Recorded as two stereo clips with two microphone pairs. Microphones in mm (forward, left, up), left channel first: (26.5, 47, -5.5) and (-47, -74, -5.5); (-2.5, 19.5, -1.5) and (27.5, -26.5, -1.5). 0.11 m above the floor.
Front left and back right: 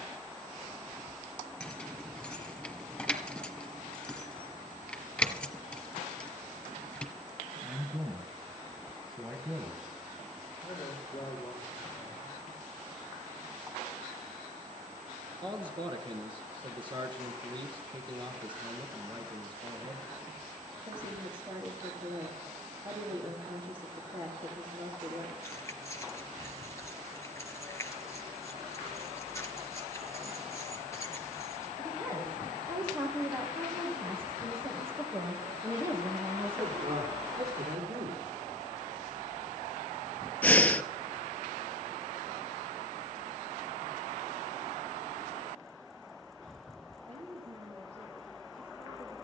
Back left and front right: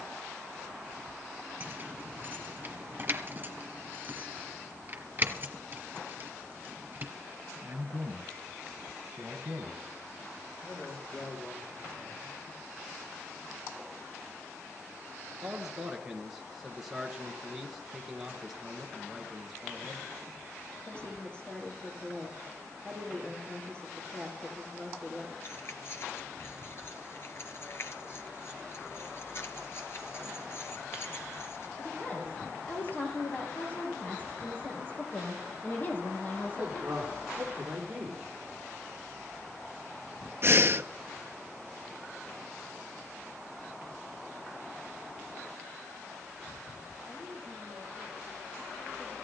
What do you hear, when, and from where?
1.6 s keys jangling: 25° right, 1.4 m
7.6 s a man speaking: 50° right, 1.8 m
10.6 s a man speaking: 125° left, 3.5 m
15.4 s a man speaking: 140° right, 1.5 m
20.8 s a woman speaking: 170° right, 3 m
25.4 s keys jangling: 125° left, 1.4 m
31.8 s a woman speaking: 175° left, 3 m
36.6 s a man speaking: 110° right, 6 m
40.4 s breathing: 20° right, 0.6 m
47.1 s a woman speaking: 150° right, 2.5 m